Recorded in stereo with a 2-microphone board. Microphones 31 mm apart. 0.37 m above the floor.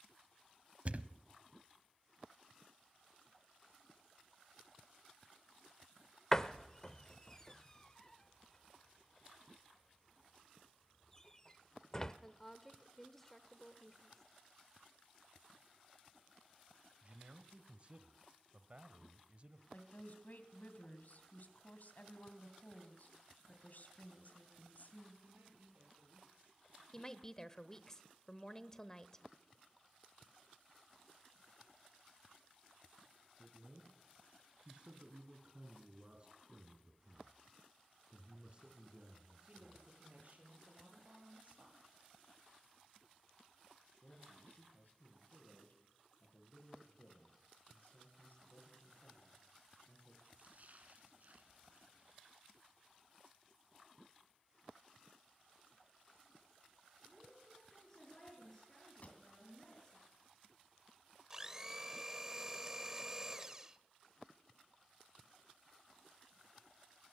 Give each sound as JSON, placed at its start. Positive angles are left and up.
{"t": 0.8, "sound": "a thud", "side_deg": -50, "distance_m": 0.7}
{"t": 6.3, "sound": "a door slam", "side_deg": 20, "distance_m": 0.7}
{"t": 12.2, "sound": "a woman speaking", "side_deg": 10, "distance_m": 0.9}
{"t": 17.0, "sound": "a man speaking", "side_deg": -40, "distance_m": 1.3}
{"t": 19.7, "sound": "a woman speaking", "side_deg": 60, "distance_m": 2.5}
{"t": 25.2, "sound": "a woman speaking", "side_deg": -65, "distance_m": 8.0}
{"t": 26.9, "sound": "a woman speaking", "side_deg": 20, "distance_m": 1.0}
{"t": 33.4, "sound": "a man speaking", "side_deg": -35, "distance_m": 3.5}
{"t": 39.5, "sound": "a woman speaking", "side_deg": -50, "distance_m": 8.5}
{"t": 44.0, "sound": "a man speaking", "side_deg": 60, "distance_m": 9.5}
{"t": 50.2, "sound": "a splash", "side_deg": -55, "distance_m": 3.0}
{"t": 57.0, "sound": "a woman speaking", "side_deg": 15, "distance_m": 6.0}
{"t": 59.0, "sound": "a pop", "side_deg": 45, "distance_m": 2.5}
{"t": 61.3, "sound": "a blender", "side_deg": -20, "distance_m": 1.0}